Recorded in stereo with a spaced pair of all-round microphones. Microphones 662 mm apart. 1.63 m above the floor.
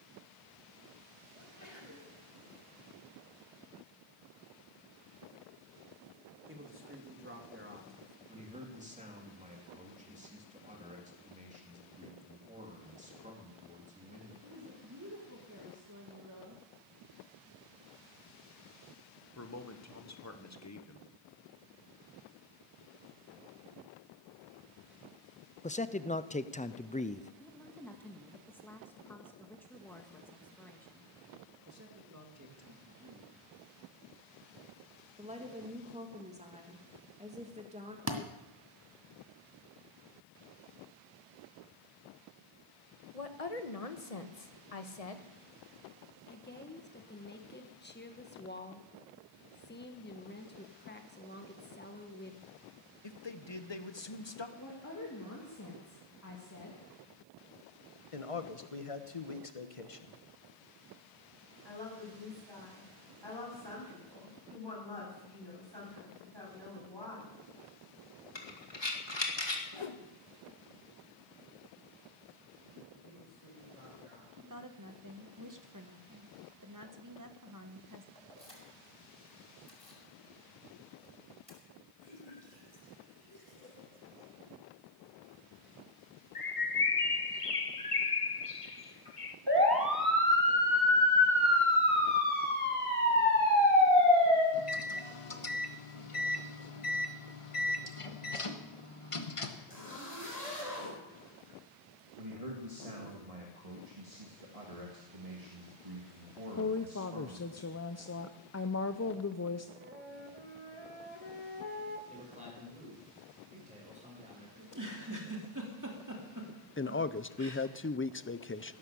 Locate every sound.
1.4 s a sneeze: 85° left, 8 m
6.5 s a man speaking: 20° right (ahead or behind), 2.5 m
8.3 s a man speaking: 10° right (ahead or behind), 3.5 m
14.4 s a woman speaking: 30° right (ahead or behind), 2.5 m
19.4 s a man speaking: 25° left (ahead or behind), 1.2 m
25.6 s a man speaking: 10° left (ahead or behind), 0.6 m
27.4 s a woman speaking: 5° left (ahead or behind), 1.5 m
31.6 s a man speaking: 25° right (ahead or behind), 2.5 m
35.2 s a woman speaking: 10° right (ahead or behind), 3 m
38.1 s a thud: 25° right (ahead or behind), 1.8 m
43.1 s a woman speaking: 60° left (ahead or behind), 1.5 m
46.3 s a woman speaking: 15° left (ahead or behind), 1.4 m
53.0 s a man speaking: 40° left (ahead or behind), 1.3 m
54.6 s a woman speaking: 25° left (ahead or behind), 2.5 m
58.1 s a man speaking: 50° left (ahead or behind), 1.3 m
61.6 s a woman speaking: 35° right (ahead or behind), 8.5 m
68.3 s breathing: 40° left (ahead or behind), 2.5 m
69.7 s a whoosh: 45° left (ahead or behind), 1.1 m
73.0 s a man speaking: 55° right (ahead or behind), 7 m
74.4 s a woman speaking: 30° right (ahead or behind), 1.6 m
78.2 s keys jangling: 10° left (ahead or behind), 7 m
82.0 s a splash: 50° right (ahead or behind), 10 m
86.3 s a bird: 55° left (ahead or behind), 1.1 m
89.5 s a siren: 35° right (ahead or behind), 3 m; by 94.4 s 65° left (ahead or behind), 5.5 m
94.5 s a microwave: 50° left (ahead or behind), 1.4 m
99.7 s a zipper: 75° left (ahead or behind), 7 m
102.2 s a man speaking: 60° right (ahead or behind), 2 m
106.6 s a woman speaking: 25° left (ahead or behind), 0.7 m
109.8 s a flute: 60° left (ahead or behind), 2 m
112.1 s a man speaking: 10° right (ahead or behind), 7.5 m
114.6 s a giggle: 25° right (ahead or behind), 2.5 m
116.8 s a man speaking: 20° left (ahead or behind), 0.6 m